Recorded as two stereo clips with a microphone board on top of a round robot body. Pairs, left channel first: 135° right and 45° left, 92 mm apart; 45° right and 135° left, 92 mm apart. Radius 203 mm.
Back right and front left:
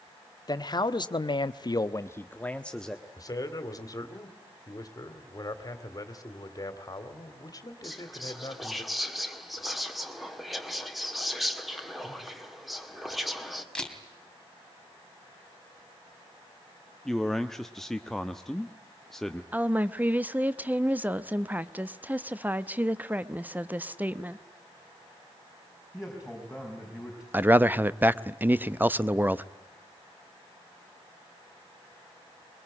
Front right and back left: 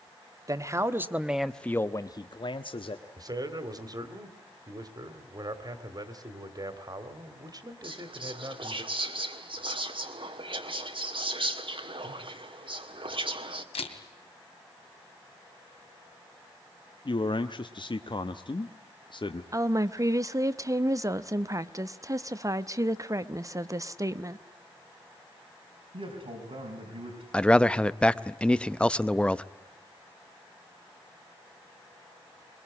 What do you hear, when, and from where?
0.5 s a man speaking: 175° right, 1.5 m; by 3.0 s 50° right, 1.6 m
3.2 s a man speaking: 175° left, 2.5 m
7.8 s whispering: 135° left, 2.5 m
13.8 s a camera shutter: 50° right, 2 m
17.1 s a man speaking: 50° right, 1.1 m
19.5 s a woman speaking: 105° left, 1.1 m
25.9 s a man speaking: 130° left, 4.5 m
27.3 s a man speaking: 15° left, 0.9 m